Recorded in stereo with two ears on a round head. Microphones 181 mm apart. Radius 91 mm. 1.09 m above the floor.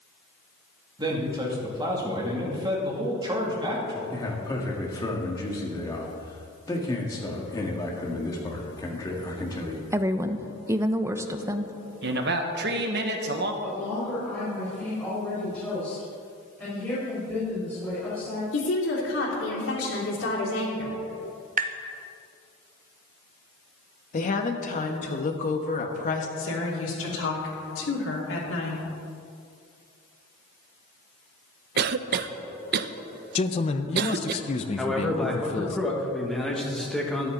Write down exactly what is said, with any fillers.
Then he touched the plasmoid and it fed the whole charge back to him. Yeah, perfectly firm and juicy they are. They can't stop any like them in this part of the country, I can tell you. Everyone, even the worst of them. In about three minutes along. The longer I'm with him already toast. And here have been in this way upside. He seemed to have caught the infection of his daughter's anger. They haven't time to look over a press Sarah used to talk to her at night. Gentlemen, you must excuse me. However, by hook or crook, we managed to stick on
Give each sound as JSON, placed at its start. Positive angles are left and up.
{"t": 1.0, "sound": "a man speaking", "side_deg": -20, "distance_m": 2.5}
{"t": 4.1, "sound": "a man speaking", "side_deg": 20, "distance_m": 1.9}
{"t": 9.9, "sound": "a woman speaking", "side_deg": -15, "distance_m": 0.6}
{"t": 12.0, "sound": "a man speaking", "side_deg": -55, "distance_m": 1.3}
{"t": 13.6, "sound": "a woman speaking", "side_deg": 10, "distance_m": 4.5}
{"t": 18.5, "sound": "a woman speaking", "side_deg": 60, "distance_m": 3.0}
{"t": 21.6, "sound": "tapping", "side_deg": -45, "distance_m": 0.8}
{"t": 24.1, "sound": "a woman speaking", "side_deg": 40, "distance_m": 1.3}
{"t": 26.4, "sound": "a woman speaking", "side_deg": 65, "distance_m": 2.5}
{"t": 31.8, "sound": "a cough", "side_deg": -55, "distance_m": 0.6}
{"t": 33.4, "sound": "a man speaking", "side_deg": 30, "distance_m": 0.7}
{"t": 34.8, "sound": "a man speaking", "side_deg": 5, "distance_m": 1.6}